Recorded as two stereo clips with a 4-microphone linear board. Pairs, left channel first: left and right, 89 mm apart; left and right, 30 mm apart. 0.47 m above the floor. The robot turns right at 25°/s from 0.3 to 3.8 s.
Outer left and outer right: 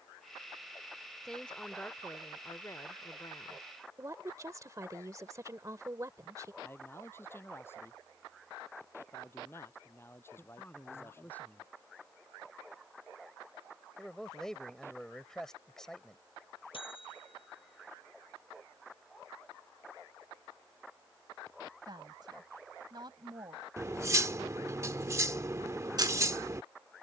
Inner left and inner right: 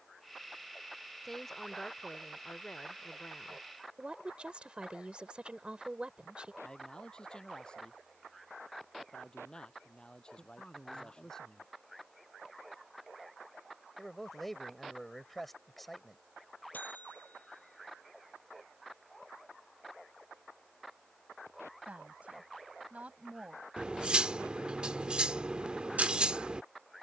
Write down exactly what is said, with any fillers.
Stains on dark clothing are red or brown. What would justify the use of such an awful weapon, Chief? I acknowledge his generosity, but I do not acknowledge his right to possession. They were both laboring under a repressed excitement. Thank you. Not more.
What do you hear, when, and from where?
1.2 s a woman speaking: 5° left; by 3.6 s 65° left
4.0 s a woman speaking: 40° right (ahead or behind)
6.6 s a man speaking: 30° left (ahead or behind)
10.4 s a man speaking: 20° left (ahead or behind)
14.0 s a man speaking: 5° left (ahead or behind)
16.7 s a buzzer: 85° left
21.9 s a woman speaking: 55° right (ahead or behind)
23.8 s cutlery clinking: 35° right (ahead or behind)
26.0 s a camera shutter: 55° right (ahead or behind)